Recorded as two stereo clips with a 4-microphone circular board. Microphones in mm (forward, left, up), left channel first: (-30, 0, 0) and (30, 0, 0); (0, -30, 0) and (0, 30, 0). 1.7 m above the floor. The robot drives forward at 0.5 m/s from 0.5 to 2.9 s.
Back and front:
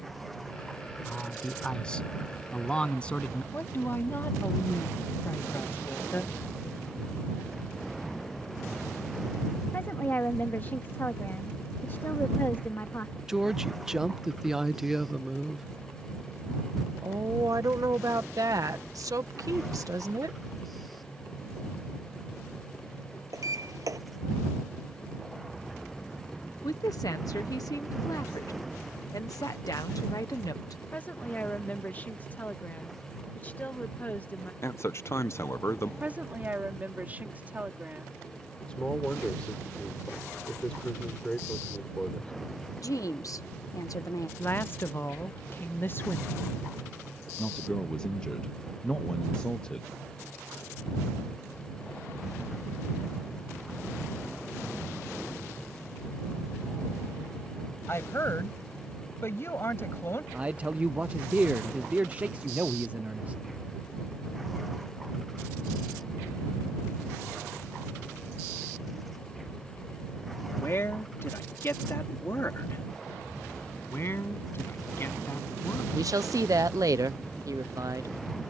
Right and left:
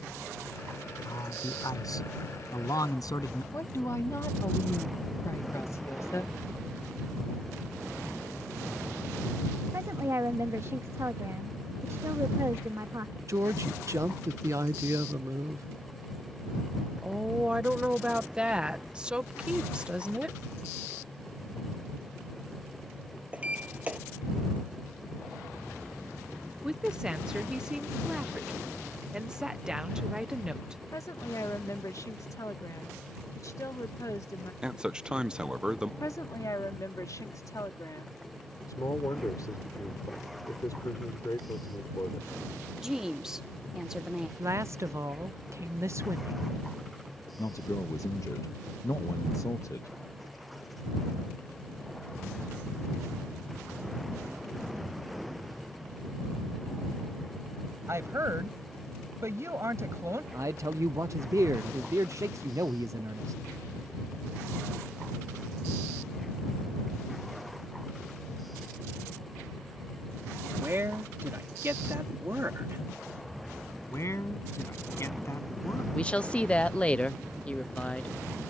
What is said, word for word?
Ah, the ice. The long and sort of. What do I not believe? Cried Drosselbota. Presently I remember Shink's telegram, which still reposed in my pocket. George, you jumped at the idea of a move. Oh, I don't know about that. Soap keeps, doesn't it? With this answer, he seemed flattered, and sat down to write a note. Presently I remembered Shink's telegram, which still reposed in my... At such times, however, the... Presently I remembered Shink's telegram. Small wonder, if this person is grateful to me for this. Jeeves, answered the man. Last of all came the swimmer. Not a girl was injured, not when insulted. I've heard, but you aren't a clone? I tell you what, his beard. If his beard shakes, you know he is in earnest. Where did I get that word? Where did I get that word? We shall see that later, he replied.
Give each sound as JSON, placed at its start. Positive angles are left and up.
{"t": 1.1, "sound": "a man speaking", "azimuth_deg": -105}
{"t": 3.5, "sound": "a woman speaking", "azimuth_deg": -130}
{"t": 9.7, "sound": "a woman speaking", "azimuth_deg": 125}
{"t": 13.3, "sound": "a woman speaking", "azimuth_deg": 80}
{"t": 17.0, "sound": "a woman speaking", "azimuth_deg": 15}
{"t": 23.3, "sound": "a sliding door", "azimuth_deg": 20}
{"t": 26.6, "sound": "a woman speaking", "azimuth_deg": 170}
{"t": 30.9, "sound": "a woman speaking", "azimuth_deg": -120}
{"t": 34.6, "sound": "a man speaking", "azimuth_deg": 160}
{"t": 36.0, "sound": "a woman speaking", "azimuth_deg": -65}
{"t": 38.7, "sound": "a man speaking", "azimuth_deg": -110}
{"t": 42.8, "sound": "a woman speaking", "azimuth_deg": 170}
{"t": 44.4, "sound": "a woman speaking", "azimuth_deg": 130}
{"t": 47.4, "sound": "a man speaking", "azimuth_deg": -110}
{"t": 57.9, "sound": "a woman speaking", "azimuth_deg": 130}
{"t": 60.3, "sound": "a man speaking", "azimuth_deg": 65}
{"t": 70.6, "sound": "a man speaking", "azimuth_deg": 135}
{"t": 73.9, "sound": "a man speaking", "azimuth_deg": -130}
{"t": 75.9, "sound": "a woman speaking", "azimuth_deg": -20}